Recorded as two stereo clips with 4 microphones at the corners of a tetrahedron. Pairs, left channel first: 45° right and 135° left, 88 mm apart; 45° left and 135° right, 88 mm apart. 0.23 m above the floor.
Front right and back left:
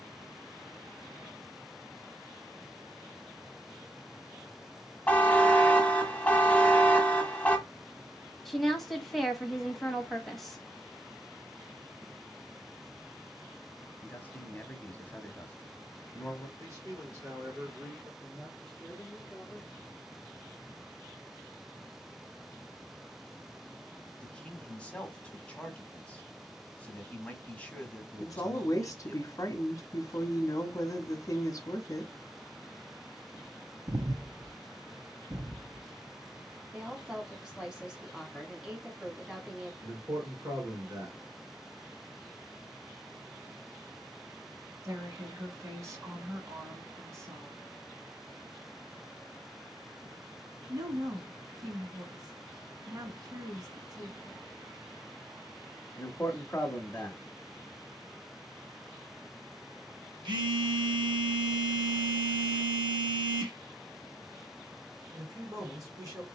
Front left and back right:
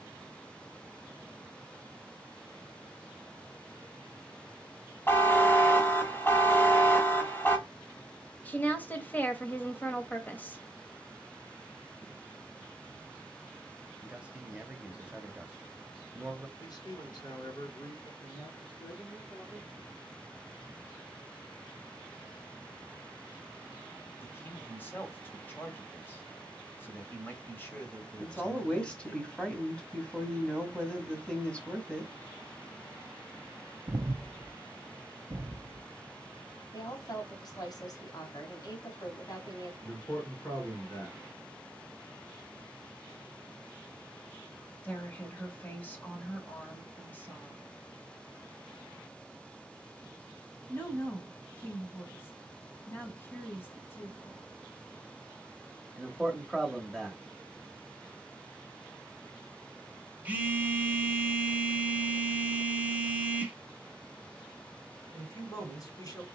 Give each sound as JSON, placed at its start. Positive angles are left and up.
{"t": 5.1, "sound": "a buzzer", "azimuth_deg": 10, "distance_m": 1.1}
{"t": 8.4, "sound": "a woman speaking", "azimuth_deg": 40, "distance_m": 0.9}
{"t": 14.0, "sound": "a man speaking", "azimuth_deg": -80, "distance_m": 1.0}
{"t": 16.6, "sound": "a man speaking", "azimuth_deg": 80, "distance_m": 3.0}
{"t": 18.2, "sound": "a man speaking", "azimuth_deg": 40, "distance_m": 2.5}
{"t": 24.2, "sound": "a man speaking", "azimuth_deg": 15, "distance_m": 1.3}
{"t": 28.2, "sound": "a woman speaking", "azimuth_deg": -25, "distance_m": 1.2}
{"t": 33.9, "sound": "breathing", "azimuth_deg": 170, "distance_m": 0.6}
{"t": 36.7, "sound": "a woman speaking", "azimuth_deg": 60, "distance_m": 1.7}
{"t": 39.8, "sound": "a man speaking", "azimuth_deg": 95, "distance_m": 2.5}
{"t": 44.8, "sound": "a woman speaking", "azimuth_deg": 105, "distance_m": 2.0}
{"t": 50.7, "sound": "a woman speaking", "azimuth_deg": 105, "distance_m": 1.7}
{"t": 56.0, "sound": "a man speaking", "azimuth_deg": -35, "distance_m": 1.0}
{"t": 60.2, "sound": "a phone buzzing", "azimuth_deg": 155, "distance_m": 1.3}
{"t": 65.1, "sound": "a man speaking", "azimuth_deg": 90, "distance_m": 3.0}